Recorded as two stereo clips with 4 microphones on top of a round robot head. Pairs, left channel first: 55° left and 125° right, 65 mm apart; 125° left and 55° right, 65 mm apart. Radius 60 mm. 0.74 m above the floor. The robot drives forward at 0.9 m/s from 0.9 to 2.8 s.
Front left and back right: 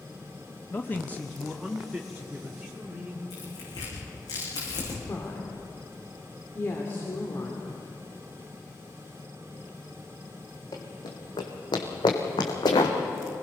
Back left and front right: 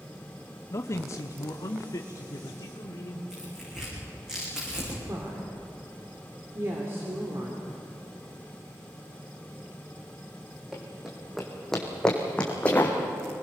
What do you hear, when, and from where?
0.7 s a man speaking: 105° left, 1.0 m; by 3.2 s 155° left, 2 m
3.3 s tearing paper: 25° left, 9 m
5.1 s a woman speaking: straight ahead, 3 m
10.7 s running footsteps: 30° left, 3 m; by 12.9 s 60° left, 3 m